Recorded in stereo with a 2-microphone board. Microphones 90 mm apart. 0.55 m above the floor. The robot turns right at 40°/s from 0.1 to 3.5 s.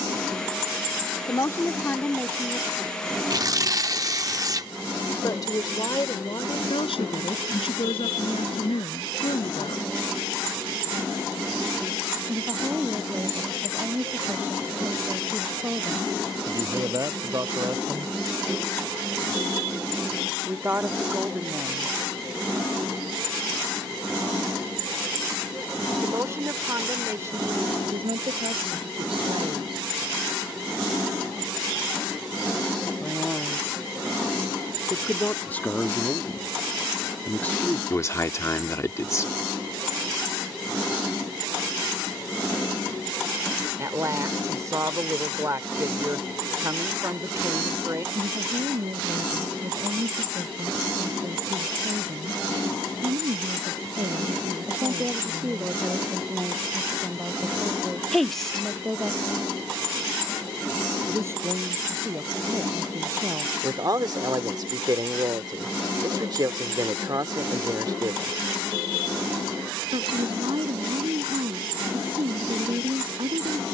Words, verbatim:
The ultimate condemnation was perfect. But to which wide and wide will she get it when she goes up from moon to moon, will you go? And if a whole year goes up was only sufficient to take her to the clothing. Did you hear that, Doctor Ashton? We thought of the golden one. The motion of condemnation is meant to catch me. My eyes. It could not discourage an old. An excuse. It was high time that I did so. At last, he saw the little black figure coming from between the great. And the whole year was only sufficient to take her to the clothing. How many years of pain? I won't be able to see Lord Harrison tonight, Mister Dunbar said quickly. Haste! You must go back. It is strange to see a poet like himself. With all this elegance befitting royalty, Mister Childs has been a constant and generous giver. But to his wide and longing eyes, it seemed the radiance other than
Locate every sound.
1.3 s a woman speaking: 125° left; by 3.0 s 170° right
3.3 s tearing paper: 45° right (ahead or behind); by 4.7 s 40° right (ahead or behind)
5.2 s a woman speaking: 45° left (ahead or behind)
6.7 s a woman speaking: 80° left
12.3 s a woman speaking: 20° right (ahead or behind)
16.5 s a man speaking: 40° right (ahead or behind)
20.5 s a woman speaking: 25° right (ahead or behind)
26.0 s a woman speaking: 30° right (ahead or behind)
27.8 s a woman speaking: 75° right (ahead or behind)
32.9 s a woman speaking: 20° left (ahead or behind)
35.5 s a man speaking: 20° left (ahead or behind)
37.9 s a man speaking: 35° left (ahead or behind)
43.8 s a woman speaking: 35° right (ahead or behind)
48.1 s a woman speaking: 65° right (ahead or behind)
54.7 s a woman speaking: 15° right (ahead or behind)
58.1 s a woman speaking: 5° left (ahead or behind)
61.1 s a woman speaking: 30° right (ahead or behind)
63.6 s a man speaking: 45° right (ahead or behind)
69.9 s a woman speaking: 65° right (ahead or behind)